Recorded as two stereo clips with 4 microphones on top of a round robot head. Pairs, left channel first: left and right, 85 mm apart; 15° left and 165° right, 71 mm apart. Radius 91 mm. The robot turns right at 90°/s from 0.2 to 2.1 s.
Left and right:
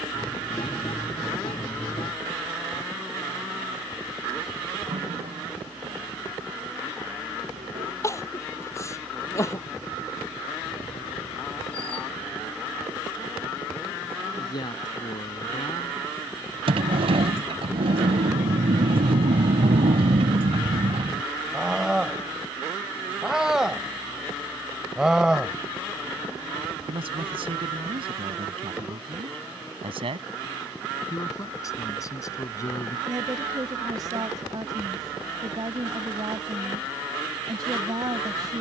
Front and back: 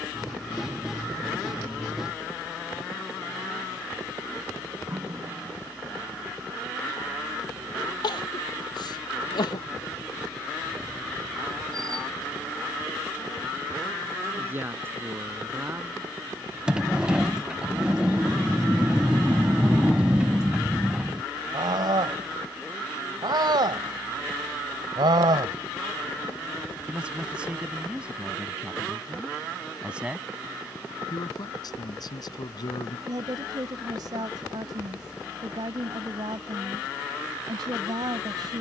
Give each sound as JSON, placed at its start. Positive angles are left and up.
{"t": 4.9, "sound": "a running tap", "azimuth_deg": -105}
{"t": 8.0, "sound": "crying", "azimuth_deg": 35}
{"t": 10.6, "sound": "a squeak", "azimuth_deg": 95}
{"t": 14.4, "sound": "a man speaking", "azimuth_deg": 130}
{"t": 16.7, "sound": "a sliding door", "azimuth_deg": -90}
{"t": 21.5, "sound": "a scream", "azimuth_deg": -175}
{"t": 26.9, "sound": "a man speaking", "azimuth_deg": -90}
{"t": 31.1, "sound": "a man speaking", "azimuth_deg": 40}
{"t": 33.1, "sound": "a woman speaking", "azimuth_deg": -135}